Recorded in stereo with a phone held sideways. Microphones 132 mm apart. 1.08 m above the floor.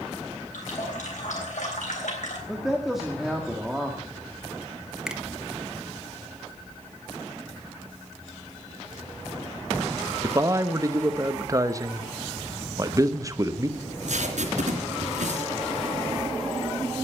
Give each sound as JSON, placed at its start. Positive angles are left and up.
{"t": 0.5, "sound": "a running tap", "side_deg": 80, "distance_m": 4.5}
{"t": 2.5, "sound": "a man speaking", "side_deg": 0, "distance_m": 1.7}
{"t": 5.1, "sound": "a finger snap", "side_deg": -5, "distance_m": 1.0}
{"t": 10.2, "sound": "a man speaking", "side_deg": -25, "distance_m": 1.0}
{"t": 13.8, "sound": "tape being pulled", "side_deg": -75, "distance_m": 3.0}